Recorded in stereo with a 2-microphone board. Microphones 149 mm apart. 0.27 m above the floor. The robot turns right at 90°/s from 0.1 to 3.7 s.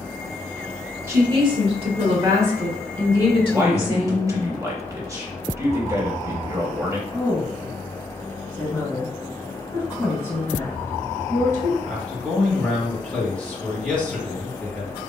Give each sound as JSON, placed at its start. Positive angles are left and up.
{"t": 1.1, "sound": "a woman speaking", "azimuth_deg": -155, "distance_m": 1.1}
{"t": 3.5, "sound": "a man speaking", "side_deg": -15, "distance_m": 0.9}
{"t": 7.1, "sound": "a woman speaking", "side_deg": 20, "distance_m": 1.9}
{"t": 11.9, "sound": "a man speaking", "side_deg": 10, "distance_m": 1.5}